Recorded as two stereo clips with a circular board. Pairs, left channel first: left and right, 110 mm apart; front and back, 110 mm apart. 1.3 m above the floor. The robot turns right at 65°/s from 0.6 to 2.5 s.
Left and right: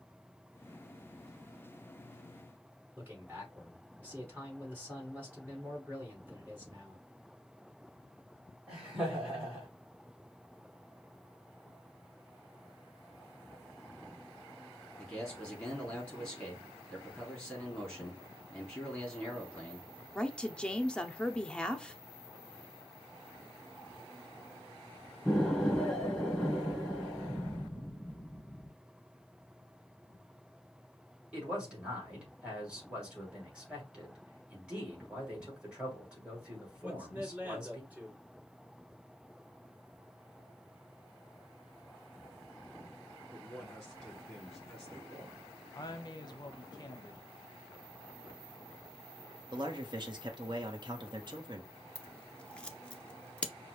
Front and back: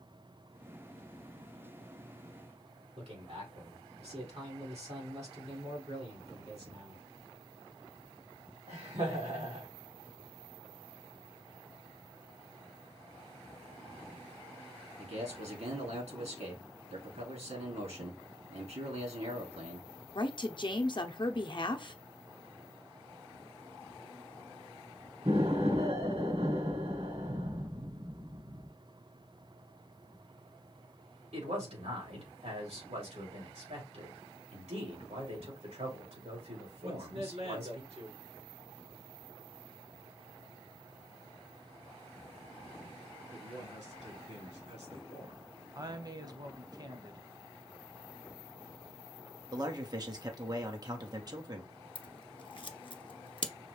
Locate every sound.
3.0 s a man speaking: 160° right, 2.5 m
8.7 s laughter: 165° right, 1.7 m
15.0 s a man speaking: 170° left, 2.5 m
20.1 s a woman speaking: 15° left, 0.7 m
25.2 s an explosion: straight behind, 3.5 m
31.3 s a man speaking: 170° right, 3 m
36.8 s a man speaking: 165° right, 3 m
43.3 s a man speaking: 175° left, 3 m
45.8 s a woman speaking: 135° left, 0.8 m
49.5 s a man speaking: 130° right, 1.0 m
52.0 s scissors: 15° left, 0.6 m